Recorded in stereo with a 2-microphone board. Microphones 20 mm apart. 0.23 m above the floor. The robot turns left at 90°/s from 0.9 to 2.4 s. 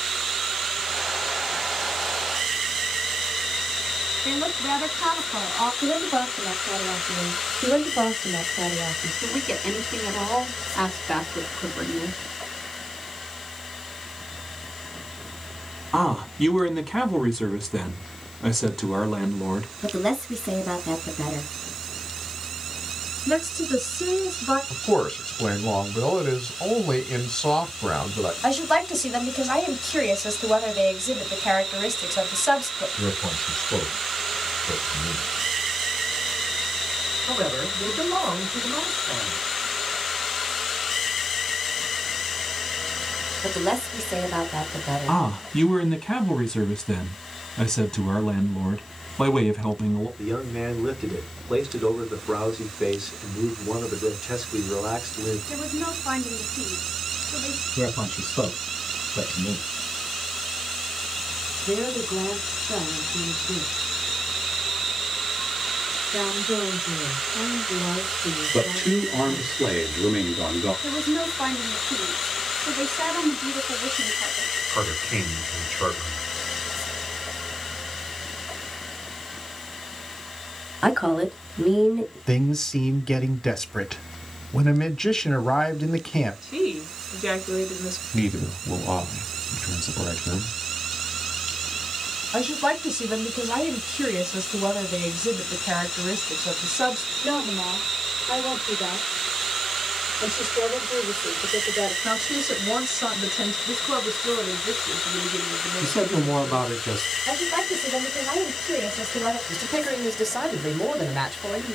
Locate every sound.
4.2 s a woman speaking: 25° right (ahead or behind), 2.0 m
5.8 s a woman speaking: 5° left (ahead or behind), 1.5 m
7.6 s a woman speaking: 15° left (ahead or behind), 1.0 m
9.2 s a woman speaking: 25° left (ahead or behind), 3 m
15.9 s a man speaking: centre (ahead or behind), 2 m
19.8 s a woman speaking: 5° right (ahead or behind), 2.5 m
23.3 s a woman speaking: 5° right (ahead or behind), 2 m
24.7 s a man speaking: 20° left (ahead or behind), 1.1 m
28.4 s a woman speaking: 5° right (ahead or behind), 1.6 m
33.0 s a man speaking: 20° left (ahead or behind), 2.5 m
37.3 s a man speaking: 45° right (ahead or behind), 3.5 m
43.4 s a woman speaking: 10° right (ahead or behind), 1.8 m
45.1 s a man speaking: 30° left (ahead or behind), 1.7 m
50.2 s a man speaking: 30° right (ahead or behind), 2.5 m
55.5 s a woman speaking: 35° right (ahead or behind), 2 m
57.8 s a man speaking: 20° left (ahead or behind), 2.0 m
61.7 s a woman speaking: 30° right (ahead or behind), 2.0 m
66.1 s a woman speaking: 45° right (ahead or behind), 4.5 m
68.5 s a man speaking: 40° right (ahead or behind), 3 m
70.8 s a woman speaking: 10° left (ahead or behind), 1.4 m
74.7 s a man speaking: 15° right (ahead or behind), 3 m
80.8 s a woman speaking: 10° right (ahead or behind), 1.0 m
82.3 s a man speaking: 20° left (ahead or behind), 0.9 m
86.4 s a woman speaking: 25° right (ahead or behind), 1.9 m
88.1 s a man speaking: 10° right (ahead or behind), 1.0 m
92.3 s a woman speaking: 35° right (ahead or behind), 1.3 m
97.2 s a woman speaking: 40° right (ahead or behind), 4.5 m
102.0 s a woman speaking: 25° right (ahead or behind), 3 m
103.7 s a woman speaking: 15° right (ahead or behind), 2.5 m
105.8 s a man speaking: 10° left (ahead or behind), 1.4 m
107.3 s a woman speaking: 25° right (ahead or behind), 3 m
109.5 s a man speaking: 5° right (ahead or behind), 1.2 m